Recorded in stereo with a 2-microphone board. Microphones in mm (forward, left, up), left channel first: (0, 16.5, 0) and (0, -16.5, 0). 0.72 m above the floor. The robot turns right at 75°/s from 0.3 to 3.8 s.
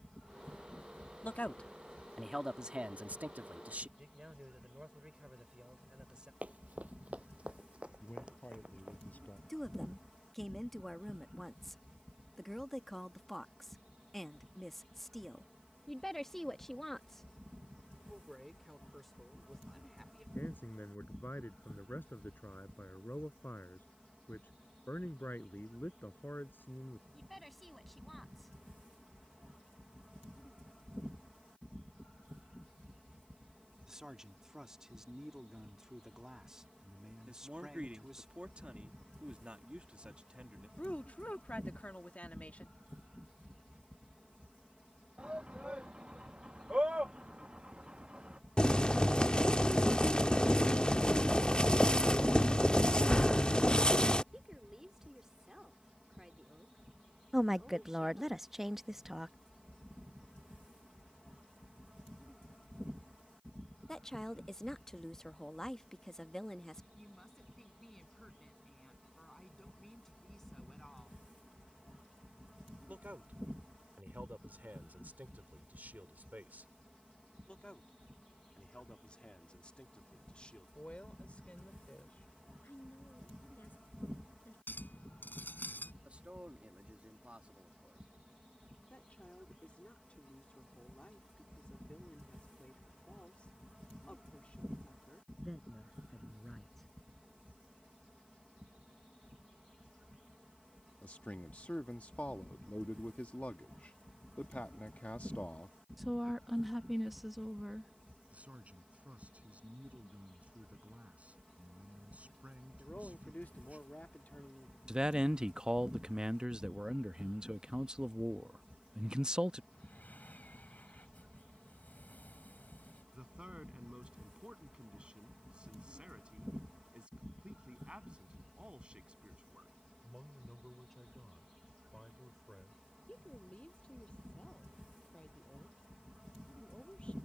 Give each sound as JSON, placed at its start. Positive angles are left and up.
{"t": 1.2, "sound": "a man speaking", "azimuth_deg": 105}
{"t": 4.0, "sound": "a man speaking", "side_deg": -30}
{"t": 6.4, "sound": "running footsteps", "side_deg": -50}
{"t": 8.0, "sound": "a man speaking", "side_deg": 50}
{"t": 9.5, "sound": "a woman speaking", "side_deg": 5}
{"t": 15.9, "sound": "a woman speaking", "side_deg": 10}
{"t": 18.1, "sound": "a man speaking", "side_deg": 5}
{"t": 20.4, "sound": "a man speaking", "side_deg": 80}
{"t": 27.1, "sound": "a woman speaking", "side_deg": 0}
{"t": 33.9, "sound": "a man speaking", "side_deg": -20}
{"t": 37.3, "sound": "a man speaking", "side_deg": -35}
{"t": 40.8, "sound": "a woman speaking", "side_deg": 45}
{"t": 45.2, "sound": "a shout", "side_deg": -30}
{"t": 48.6, "sound": "boiling", "side_deg": 30}
{"t": 54.3, "sound": "a woman speaking", "side_deg": -20}
{"t": 57.3, "sound": "a woman speaking", "side_deg": -10}
{"t": 63.9, "sound": "a woman speaking", "side_deg": 15}
{"t": 67.0, "sound": "a woman speaking", "side_deg": 10}
{"t": 72.9, "sound": "a man speaking", "side_deg": -60}
{"t": 77.5, "sound": "a man speaking", "side_deg": 35}
{"t": 80.8, "sound": "a woman speaking", "side_deg": 40}
{"t": 82.6, "sound": "a woman speaking", "side_deg": 85}
{"t": 84.7, "sound": "a clink", "side_deg": 75}
{"t": 86.0, "sound": "a man speaking", "side_deg": -40}
{"t": 88.9, "sound": "a woman speaking", "side_deg": 40}
{"t": 95.4, "sound": "a man speaking", "side_deg": 10}
{"t": 101.0, "sound": "a man speaking", "side_deg": 50}
{"t": 106.0, "sound": "a woman speaking", "side_deg": -5}
{"t": 108.3, "sound": "a man speaking", "side_deg": -45}
{"t": 112.8, "sound": "a man speaking", "side_deg": 55}
{"t": 114.9, "sound": "a man speaking", "side_deg": -25}
{"t": 119.7, "sound": "breathing", "side_deg": 60}
{"t": 123.1, "sound": "a man speaking", "side_deg": -30}
{"t": 130.0, "sound": "a man speaking", "side_deg": 10}
{"t": 133.1, "sound": "a woman speaking", "side_deg": 35}